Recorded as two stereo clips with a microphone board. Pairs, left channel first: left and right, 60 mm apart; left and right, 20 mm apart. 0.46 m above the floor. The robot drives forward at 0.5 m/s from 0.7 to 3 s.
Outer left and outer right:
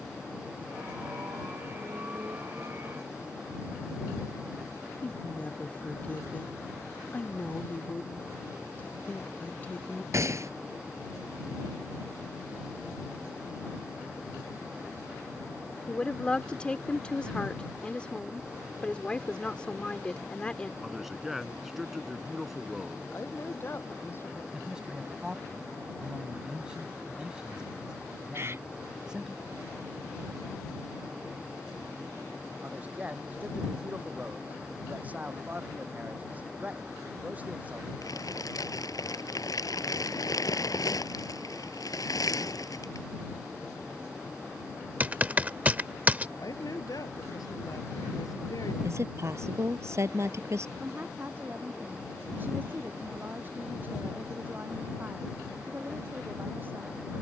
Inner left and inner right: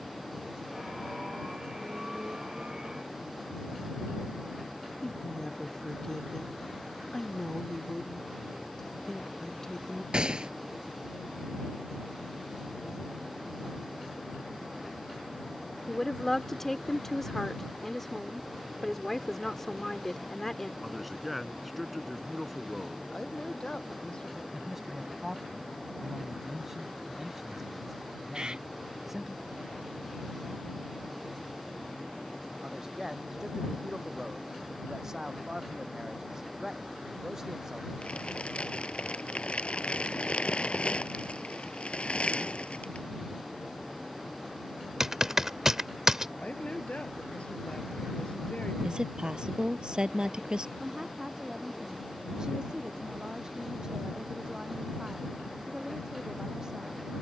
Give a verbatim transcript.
We'd never forgive him. I know we wouldn't. Think I'd taken it. He would have loved to take them to his heart and his home, but his wife was not so minded, and that ended. Others again stripped of their beautiful robe. I have no doubt that the history of property among the ancient nations is one sympathy. Others again stripped of their beautiful robes, were exiled far from their parishes, threatened, grossly insulted. I have no doubt that Missus Lapham will be very... Is it possible? Said Monte Cristo. When half past eleven came, she was seated in a large leaning chair over the drawing-room fire, with a little table by her side.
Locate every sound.
5.0 s a woman speaking: 30° left (ahead or behind)
10.1 s a gunshot: 55° right (ahead or behind)
15.9 s a woman speaking: 20° left (ahead or behind)
20.8 s a man speaking: 5° right (ahead or behind)
23.1 s a woman speaking: 40° left (ahead or behind)
24.5 s a man speaking: 15° right (ahead or behind)
28.3 s a bird: 45° right (ahead or behind)
32.6 s a man speaking: 25° right (ahead or behind)
38.0 s crumpling: 80° left
45.0 s typing on a keyboard: 25° right (ahead or behind)
46.4 s a woman speaking: 85° left
48.8 s a woman speaking: 50° right (ahead or behind)
50.8 s a woman speaking: 35° right (ahead or behind)